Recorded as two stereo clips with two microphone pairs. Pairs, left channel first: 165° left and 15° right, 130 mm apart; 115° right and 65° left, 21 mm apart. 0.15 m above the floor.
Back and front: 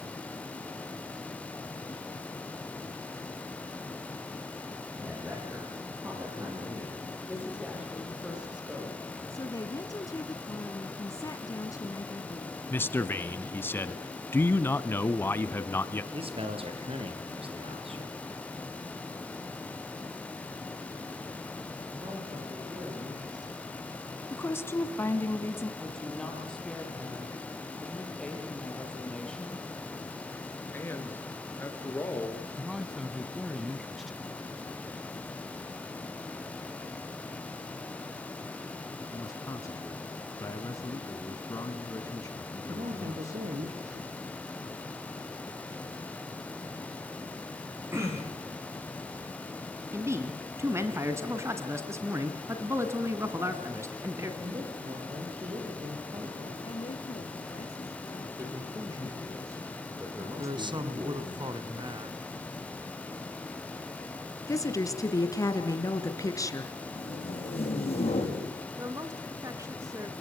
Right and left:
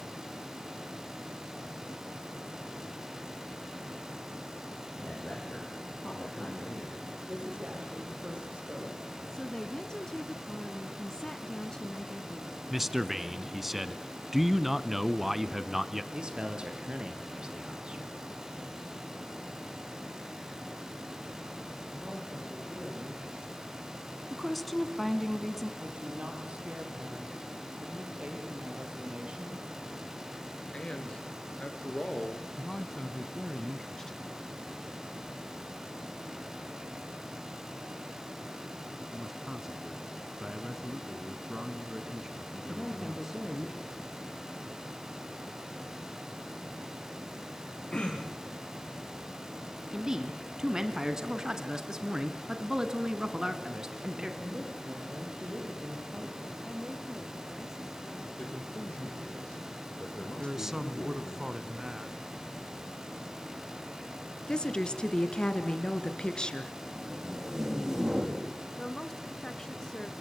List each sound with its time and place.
5.0 s a man speaking: 90° right, 9 m; by 7.0 s 75° right, 9.5 m
7.3 s a woman speaking: 70° left, 8 m
9.3 s a woman speaking: 150° right, 1.3 m
12.7 s a man speaking: 130° left, 1.2 m
16.1 s a man speaking: 25° left, 4 m
21.9 s a man speaking: 45° left, 9 m
24.3 s a woman speaking: 165° left, 1.6 m
25.8 s a woman speaking: 80° left, 6 m
30.7 s a man speaking: 125° right, 3 m
32.6 s a man speaking: 105° right, 1.0 m
39.1 s a man speaking: 130° left, 1.4 m
42.7 s a man speaking: 15° right, 3.5 m
47.9 s throat clearing: 85° right, 7.5 m
49.9 s a man speaking: 35° left, 1.9 m
54.4 s a woman speaking: 35° left, 7 m
56.6 s a woman speaking: 135° left, 4.5 m
58.4 s a man speaking: 80° right, 7 m
60.4 s a man speaking: 5° left, 1.3 m
64.5 s a woman speaking: 140° right, 2.5 m
67.0 s tape being pulled: 125° left, 7.5 m
68.8 s a woman speaking: 70° right, 1.4 m